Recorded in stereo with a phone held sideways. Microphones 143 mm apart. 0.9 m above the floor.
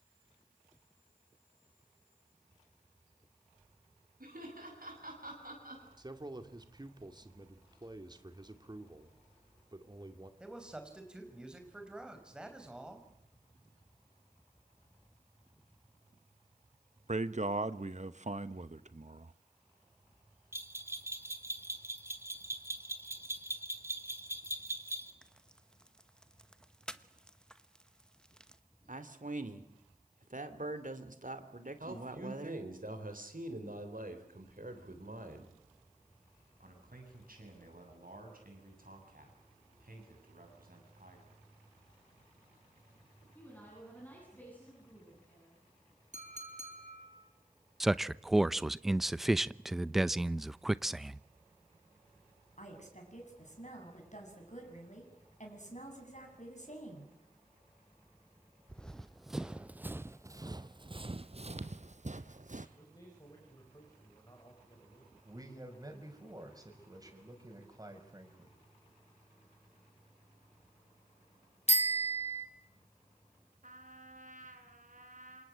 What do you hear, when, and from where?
4.2 s laughter: 85° right, 9.5 m
6.0 s a man speaking: 30° right (ahead or behind), 2.5 m
10.4 s a man speaking: 5° right (ahead or behind), 5.5 m
17.1 s a man speaking: 55° right (ahead or behind), 1.1 m
20.5 s a bell: 15° right (ahead or behind), 2.5 m
25.2 s frying: 5° left (ahead or behind), 1.0 m
28.9 s a man speaking: 65° right (ahead or behind), 2.5 m
31.8 s a man speaking: 75° right (ahead or behind), 4.5 m
36.6 s a man speaking: 85° right, 8.5 m
43.4 s a woman speaking: 10° left (ahead or behind), 9.5 m
46.1 s a clink: 55° right (ahead or behind), 7.5 m
47.8 s a man speaking: centre (ahead or behind), 0.6 m
52.6 s a woman speaking: 55° left (ahead or behind), 8 m
58.7 s running footsteps: 5° left (ahead or behind), 1.7 m; by 62.7 s 60° right (ahead or behind), 1.8 m
62.8 s a man speaking: 25° left (ahead or behind), 6 m
65.2 s a man speaking: 25° right (ahead or behind), 6 m
71.7 s a bicycle bell: 50° left (ahead or behind), 2 m
73.6 s a trumpet: 65° right (ahead or behind), 4 m